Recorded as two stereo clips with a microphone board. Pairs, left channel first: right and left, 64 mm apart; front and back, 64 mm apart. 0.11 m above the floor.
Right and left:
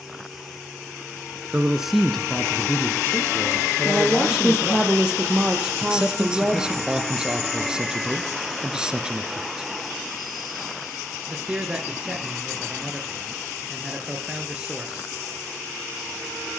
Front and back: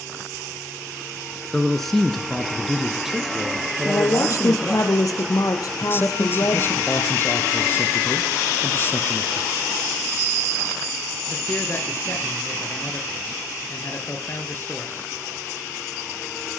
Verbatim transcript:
The little seemed to fall to the duty of the churchward, but I watched these cabalistic marks pass the submissive bottoms off for acceptable into such an effect. The fear that beset me was of another kind, and had a profounder source.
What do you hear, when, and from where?
1.5 s a man speaking: 70° left, 1.3 m; by 4.8 s 95° right, 3 m
3.9 s a woman speaking: 15° left, 2.5 m
5.8 s a man speaking: 20° left, 1.3 m
11.3 s a man speaking: 25° left, 2 m